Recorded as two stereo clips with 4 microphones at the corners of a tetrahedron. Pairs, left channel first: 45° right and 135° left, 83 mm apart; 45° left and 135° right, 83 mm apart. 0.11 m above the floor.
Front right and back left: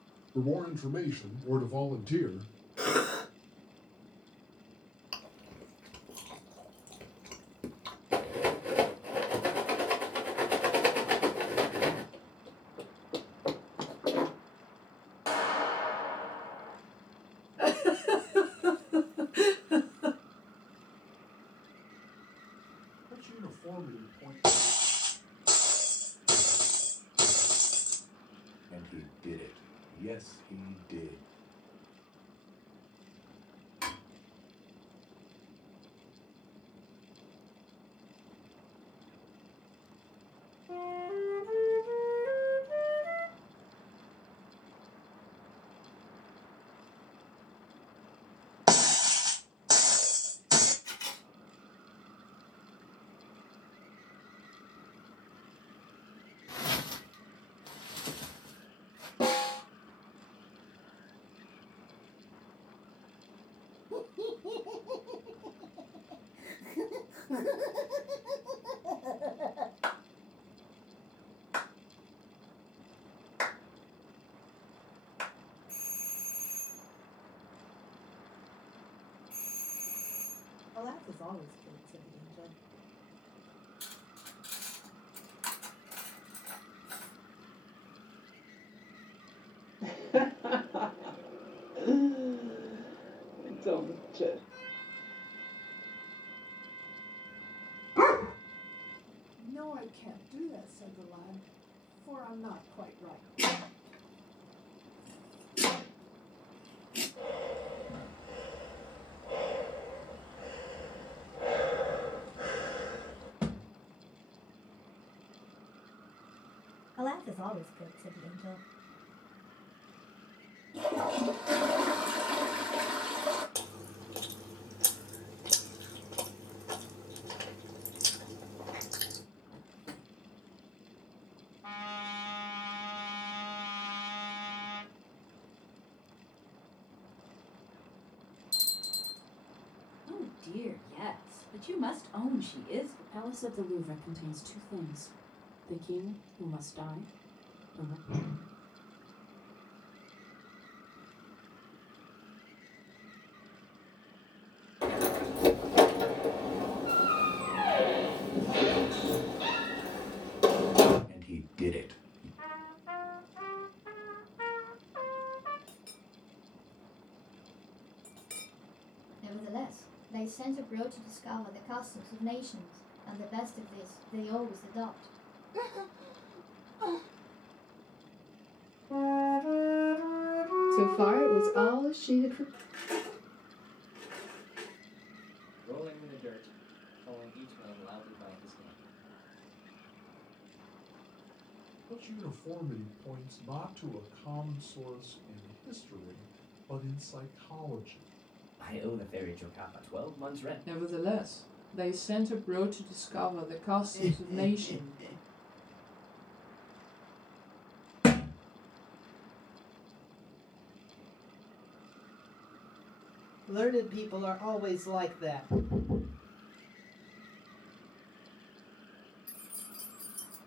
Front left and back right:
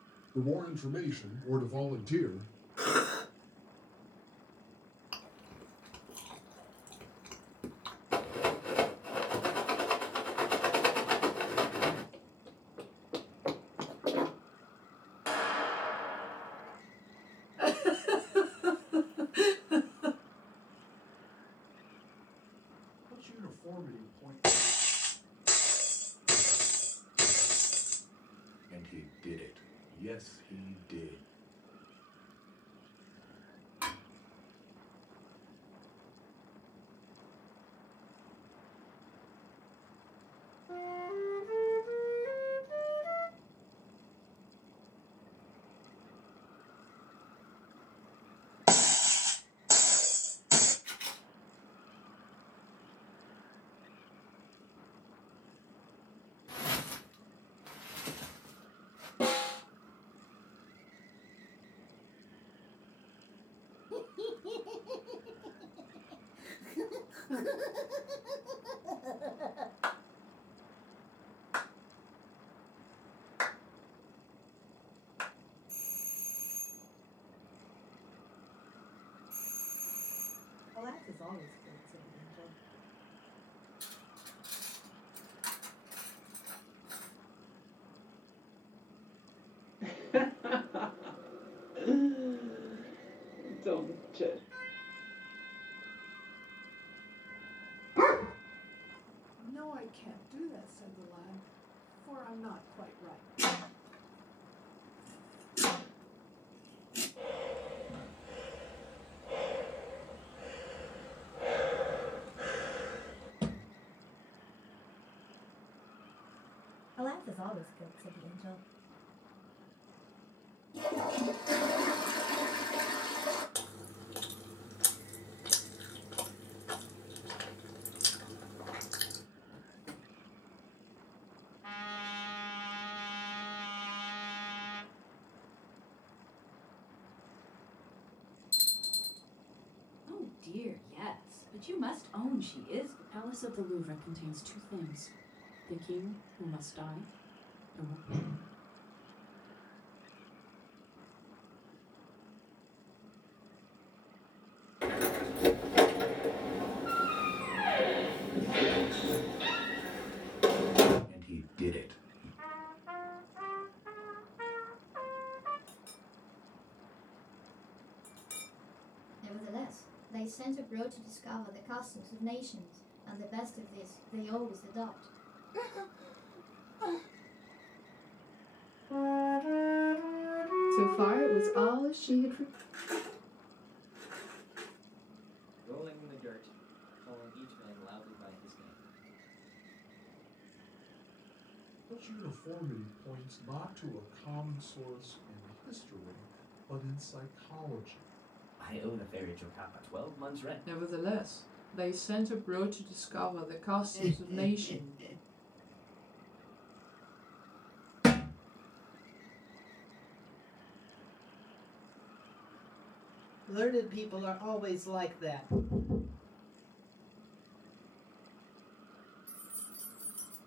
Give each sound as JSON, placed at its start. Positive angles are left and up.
{"t": 0.3, "sound": "a man speaking", "azimuth_deg": -65, "distance_m": 1.7}
{"t": 2.8, "sound": "a cough", "azimuth_deg": 15, "distance_m": 1.2}
{"t": 5.1, "sound": "chewing", "azimuth_deg": 180, "distance_m": 0.7}
{"t": 8.1, "sound": "a rattle", "azimuth_deg": 100, "distance_m": 0.7}
{"t": 12.1, "sound": "running footsteps", "azimuth_deg": -40, "distance_m": 1.8}
{"t": 15.3, "sound": "a clap", "azimuth_deg": -10, "distance_m": 1.5}
{"t": 17.6, "sound": "a giggle", "azimuth_deg": -85, "distance_m": 1.4}
{"t": 23.1, "sound": "a man speaking", "azimuth_deg": -70, "distance_m": 2.0}
{"t": 24.4, "sound": "breaking glass", "azimuth_deg": 110, "distance_m": 0.6}
{"t": 28.7, "sound": "a man speaking", "azimuth_deg": -40, "distance_m": 1.3}
{"t": 33.8, "sound": "dishes clattering", "azimuth_deg": -115, "distance_m": 0.9}
{"t": 40.7, "sound": "a flute", "azimuth_deg": 75, "distance_m": 0.5}
{"t": 48.7, "sound": "breaking glass", "azimuth_deg": 170, "distance_m": 0.5}
{"t": 50.8, "sound": "a camera shutter", "azimuth_deg": -70, "distance_m": 1.4}
{"t": 56.5, "sound": "footsteps", "azimuth_deg": 5, "distance_m": 0.7}
{"t": 59.2, "sound": "a snare drum", "azimuth_deg": -20, "distance_m": 1.4}
{"t": 63.9, "sound": "laughter", "azimuth_deg": -45, "distance_m": 1.3}
{"t": 69.8, "sound": "a clap", "azimuth_deg": -110, "distance_m": 1.5}
{"t": 75.7, "sound": "a doorbell", "azimuth_deg": -115, "distance_m": 1.9}
{"t": 80.7, "sound": "a woman speaking", "azimuth_deg": -70, "distance_m": 2.5}
{"t": 83.8, "sound": "cutlery clinking", "azimuth_deg": -135, "distance_m": 1.2}
{"t": 89.8, "sound": "laughter", "azimuth_deg": -55, "distance_m": 1.9}
{"t": 94.5, "sound": "a trumpet", "azimuth_deg": -80, "distance_m": 1.3}
{"t": 98.0, "sound": "a dog barking", "azimuth_deg": 10, "distance_m": 1.2}
{"t": 99.4, "sound": "a woman speaking", "azimuth_deg": -50, "distance_m": 1.3}
{"t": 103.4, "sound": "chopping", "azimuth_deg": 20, "distance_m": 0.8}
{"t": 107.2, "sound": "breathing", "azimuth_deg": -50, "distance_m": 1.0}
{"t": 113.4, "sound": "a thud", "azimuth_deg": -150, "distance_m": 0.7}
{"t": 117.0, "sound": "a woman speaking", "azimuth_deg": 35, "distance_m": 1.3}
{"t": 120.7, "sound": "a toilet flushing", "azimuth_deg": 55, "distance_m": 0.6}
{"t": 123.5, "sound": "chewing", "azimuth_deg": 100, "distance_m": 0.6}
{"t": 129.5, "sound": "a drawer", "azimuth_deg": -80, "distance_m": 1.5}
{"t": 131.6, "sound": "a trumpet", "azimuth_deg": -20, "distance_m": 2.0}
{"t": 138.5, "sound": "a bell", "azimuth_deg": -75, "distance_m": 1.1}
{"t": 140.1, "sound": "a woman speaking", "azimuth_deg": -80, "distance_m": 1.5}
{"t": 143.1, "sound": "a woman speaking", "azimuth_deg": -60, "distance_m": 2.0}
{"t": 148.1, "sound": "a whoosh", "azimuth_deg": -90, "distance_m": 1.8}
{"t": 154.8, "sound": "a door slam", "azimuth_deg": -30, "distance_m": 1.4}
{"t": 161.1, "sound": "a man speaking", "azimuth_deg": -130, "distance_m": 1.4}
{"t": 162.4, "sound": "a trumpet", "azimuth_deg": -65, "distance_m": 1.5}
{"t": 165.7, "sound": "a clink", "azimuth_deg": 20, "distance_m": 0.7}
{"t": 169.2, "sound": "a woman speaking", "azimuth_deg": -110, "distance_m": 2.0}
{"t": 175.5, "sound": "a gasp", "azimuth_deg": 90, "distance_m": 0.6}
{"t": 178.9, "sound": "a flute", "azimuth_deg": -25, "distance_m": 2.0}
{"t": 180.7, "sound": "a woman speaking", "azimuth_deg": -100, "distance_m": 1.1}
{"t": 182.5, "sound": "cutlery clinking", "azimuth_deg": -115, "distance_m": 1.0}
{"t": 185.6, "sound": "a man speaking", "azimuth_deg": -135, "distance_m": 1.5}
{"t": 191.9, "sound": "a man speaking", "azimuth_deg": -95, "distance_m": 1.9}
{"t": 198.6, "sound": "a man speaking", "azimuth_deg": -95, "distance_m": 1.7}
{"t": 200.7, "sound": "a woman speaking", "azimuth_deg": -170, "distance_m": 1.4}
{"t": 203.9, "sound": "laughter", "azimuth_deg": -20, "distance_m": 1.2}
{"t": 208.0, "sound": "a thud", "azimuth_deg": -45, "distance_m": 0.9}
{"t": 213.5, "sound": "a man speaking", "azimuth_deg": 5, "distance_m": 1.6}
{"t": 215.5, "sound": "knocking", "azimuth_deg": 20, "distance_m": 1.3}
{"t": 219.3, "sound": "keys jangling", "azimuth_deg": -20, "distance_m": 1.9}